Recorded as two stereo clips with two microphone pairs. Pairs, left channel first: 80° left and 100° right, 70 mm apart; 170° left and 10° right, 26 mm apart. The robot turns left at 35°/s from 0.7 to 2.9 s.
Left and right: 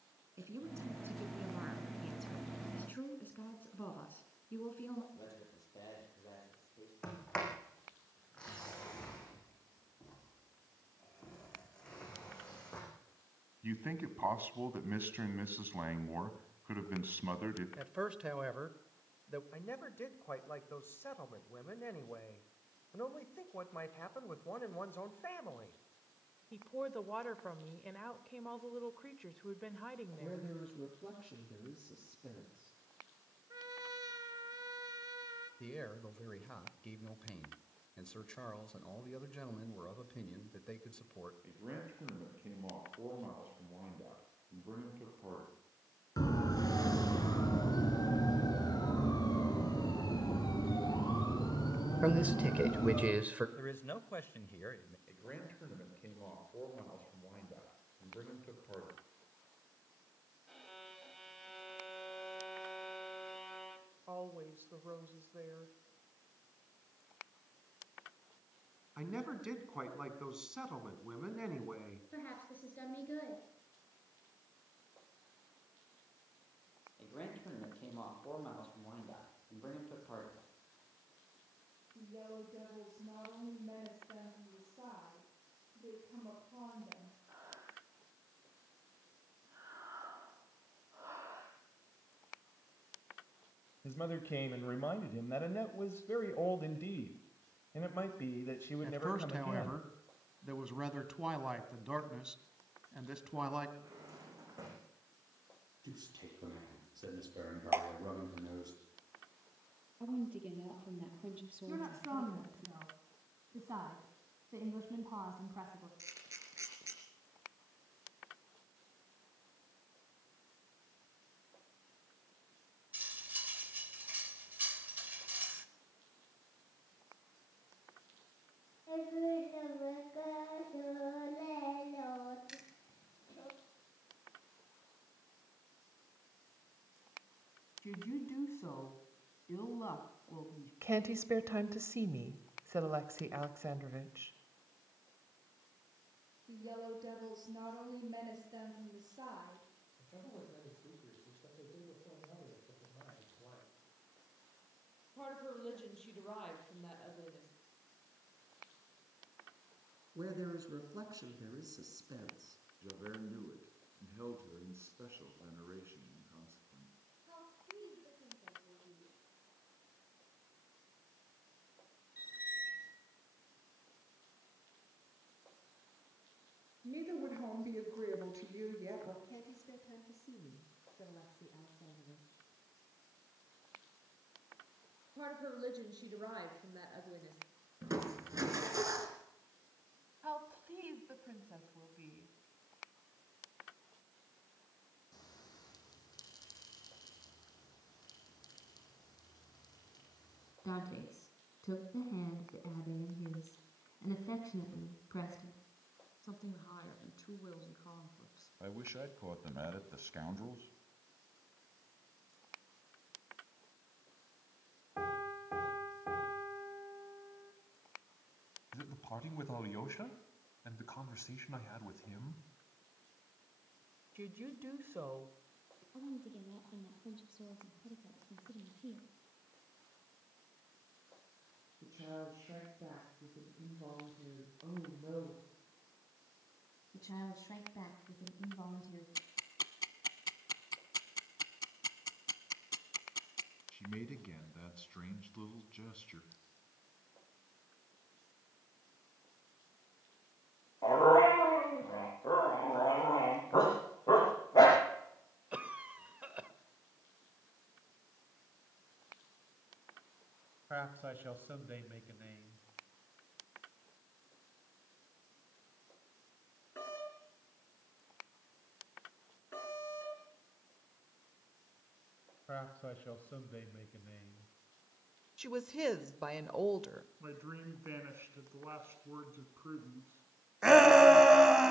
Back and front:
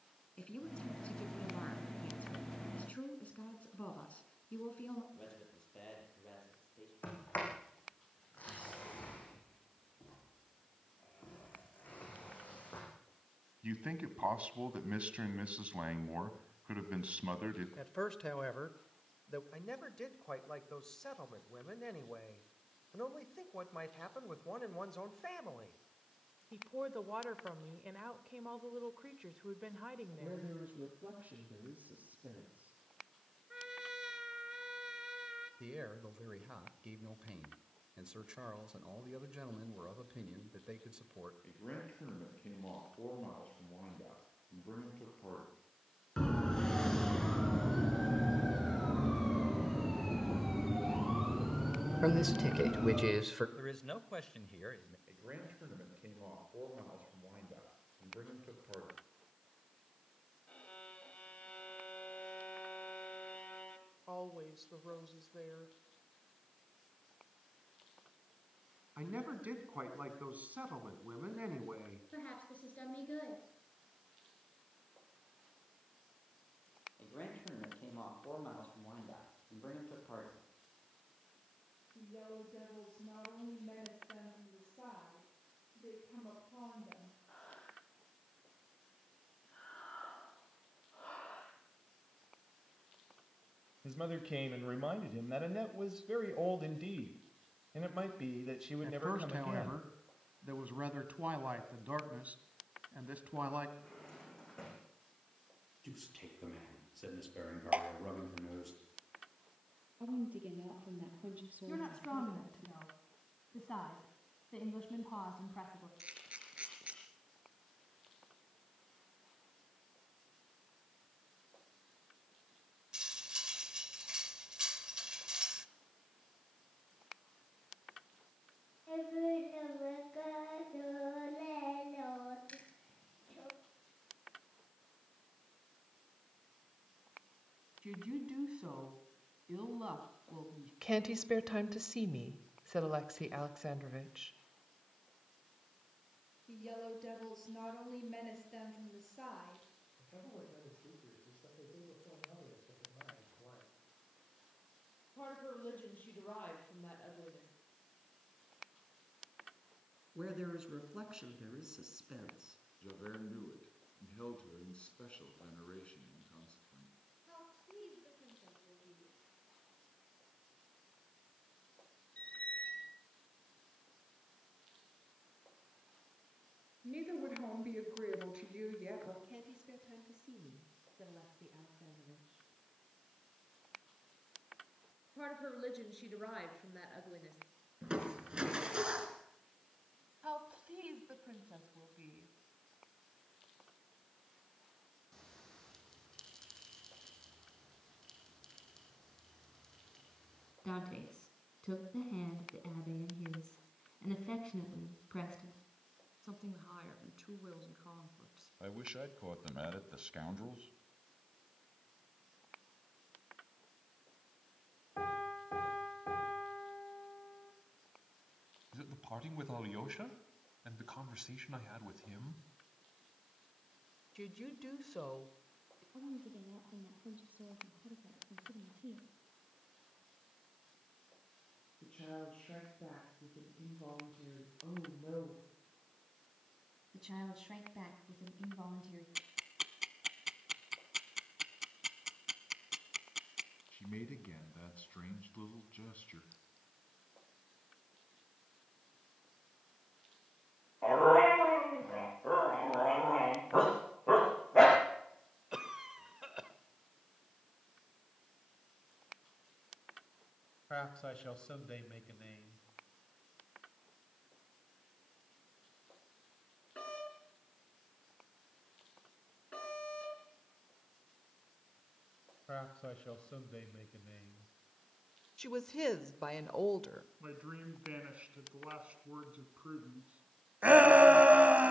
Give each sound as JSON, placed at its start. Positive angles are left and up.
{"t": 0.4, "sound": "a woman speaking", "azimuth_deg": -140, "distance_m": 3.5}
{"t": 5.1, "sound": "a man speaking", "azimuth_deg": 110, "distance_m": 8.5}
{"t": 7.0, "sound": "a sliding door", "azimuth_deg": 155, "distance_m": 6.5}
{"t": 13.6, "sound": "a man speaking", "azimuth_deg": -40, "distance_m": 1.9}
{"t": 17.8, "sound": "a man speaking", "azimuth_deg": -160, "distance_m": 1.0}
{"t": 19.5, "sound": "a man speaking", "azimuth_deg": 110, "distance_m": 1.4}
{"t": 26.5, "sound": "a woman speaking", "azimuth_deg": 15, "distance_m": 1.1}
{"t": 30.2, "sound": "a man speaking", "azimuth_deg": -15, "distance_m": 6.5}
{"t": 33.5, "sound": "a trumpet", "azimuth_deg": -80, "distance_m": 1.3}
{"t": 35.6, "sound": "a man speaking", "azimuth_deg": 15, "distance_m": 1.6}
{"t": 41.4, "sound": "a man speaking", "azimuth_deg": -155, "distance_m": 6.0}
{"t": 46.2, "sound": "a siren", "azimuth_deg": 105, "distance_m": 3.5}
{"t": 52.0, "sound": "a man speaking", "azimuth_deg": -80, "distance_m": 1.2}
{"t": 53.6, "sound": "a man speaking", "azimuth_deg": 110, "distance_m": 1.0}
{"t": 55.1, "sound": "a man speaking", "azimuth_deg": 15, "distance_m": 6.0}
{"t": 60.5, "sound": "a violin", "azimuth_deg": 165, "distance_m": 1.8}
{"t": 64.1, "sound": "a woman speaking", "azimuth_deg": -95, "distance_m": 1.3}
{"t": 69.0, "sound": "a man speaking", "azimuth_deg": -20, "distance_m": 3.5}
{"t": 72.1, "sound": "a woman speaking", "azimuth_deg": 145, "distance_m": 7.0}
{"t": 77.0, "sound": "a man speaking", "azimuth_deg": 155, "distance_m": 8.5}
{"t": 82.0, "sound": "a woman speaking", "azimuth_deg": -140, "distance_m": 8.0}
{"t": 87.3, "sound": "breathing", "azimuth_deg": -150, "distance_m": 2.5}
{"t": 93.8, "sound": "a man speaking", "azimuth_deg": 50, "distance_m": 1.4}
{"t": 98.8, "sound": "a man speaking", "azimuth_deg": -20, "distance_m": 2.0}
{"t": 103.8, "sound": "a drawer", "azimuth_deg": -130, "distance_m": 7.0}
{"t": 105.8, "sound": "a man speaking", "azimuth_deg": -105, "distance_m": 9.0}
{"t": 107.7, "sound": "dripping", "azimuth_deg": -45, "distance_m": 1.3}
{"t": 110.0, "sound": "a woman speaking", "azimuth_deg": -30, "distance_m": 8.0}
{"t": 111.7, "sound": "a woman speaking", "azimuth_deg": -140, "distance_m": 2.5}
{"t": 116.0, "sound": "a camera shutter", "azimuth_deg": -55, "distance_m": 4.0}
{"t": 122.9, "sound": "cutlery clinking", "azimuth_deg": -50, "distance_m": 0.8}
{"t": 128.9, "sound": "singing", "azimuth_deg": 115, "distance_m": 8.5}
{"t": 132.5, "sound": "chewing", "azimuth_deg": 180, "distance_m": 2.5}
{"t": 137.8, "sound": "a woman speaking", "azimuth_deg": 35, "distance_m": 3.0}
{"t": 140.8, "sound": "a woman speaking", "azimuth_deg": -80, "distance_m": 1.4}
{"t": 146.5, "sound": "a woman speaking", "azimuth_deg": -115, "distance_m": 6.5}
{"t": 150.0, "sound": "a man speaking", "azimuth_deg": 145, "distance_m": 9.0}
{"t": 155.2, "sound": "a woman speaking", "azimuth_deg": 165, "distance_m": 7.5}
{"t": 160.2, "sound": "a man speaking", "azimuth_deg": -75, "distance_m": 4.5}
{"t": 162.8, "sound": "a man speaking", "azimuth_deg": -145, "distance_m": 5.0}
{"t": 167.3, "sound": "a woman speaking", "azimuth_deg": -110, "distance_m": 8.0}
{"t": 172.2, "sound": "a squeak", "azimuth_deg": -160, "distance_m": 1.5}
{"t": 176.8, "sound": "a woman speaking", "azimuth_deg": -65, "distance_m": 6.5}
{"t": 179.2, "sound": "a woman speaking", "azimuth_deg": 50, "distance_m": 5.0}
{"t": 185.2, "sound": "a woman speaking", "azimuth_deg": -95, "distance_m": 4.5}
{"t": 187.8, "sound": "crushing", "azimuth_deg": -65, "distance_m": 4.5}
{"t": 190.2, "sound": "a woman speaking", "azimuth_deg": -40, "distance_m": 2.5}
{"t": 195.1, "sound": "a bell", "azimuth_deg": 100, "distance_m": 4.0}
{"t": 200.6, "sound": "a woman speaking", "azimuth_deg": 110, "distance_m": 3.0}
{"t": 206.2, "sound": "a woman speaking", "azimuth_deg": 65, "distance_m": 2.5}
{"t": 208.6, "sound": "a man speaking", "azimuth_deg": -60, "distance_m": 1.5}
{"t": 215.0, "sound": "a piano", "azimuth_deg": -165, "distance_m": 7.0}
{"t": 218.7, "sound": "a man speaking", "azimuth_deg": 50, "distance_m": 2.0}
{"t": 224.2, "sound": "a woman speaking", "azimuth_deg": -115, "distance_m": 1.5}
{"t": 225.9, "sound": "a woman speaking", "azimuth_deg": -25, "distance_m": 9.0}
{"t": 231.8, "sound": "a woman speaking", "azimuth_deg": -140, "distance_m": 8.0}
{"t": 236.9, "sound": "a woman speaking", "azimuth_deg": 65, "distance_m": 2.5}
{"t": 239.2, "sound": "ticking", "azimuth_deg": 65, "distance_m": 0.8}
{"t": 243.7, "sound": "a man speaking", "azimuth_deg": 155, "distance_m": 2.5}
{"t": 246.3, "sound": "a clink", "azimuth_deg": 145, "distance_m": 4.0}
{"t": 250.8, "sound": "a dog barking", "azimuth_deg": 105, "distance_m": 9.5}
{"t": 255.5, "sound": "a cough", "azimuth_deg": -55, "distance_m": 1.2}
{"t": 260.7, "sound": "a man speaking", "azimuth_deg": -150, "distance_m": 2.5}
{"t": 266.8, "sound": "a doorbell", "azimuth_deg": 130, "distance_m": 6.0}
{"t": 272.5, "sound": "a man speaking", "azimuth_deg": 135, "distance_m": 1.5}
{"t": 275.4, "sound": "a woman speaking", "azimuth_deg": -175, "distance_m": 0.8}
{"t": 277.2, "sound": "a man speaking", "azimuth_deg": -45, "distance_m": 4.0}
{"t": 280.6, "sound": "a shout", "azimuth_deg": -20, "distance_m": 2.5}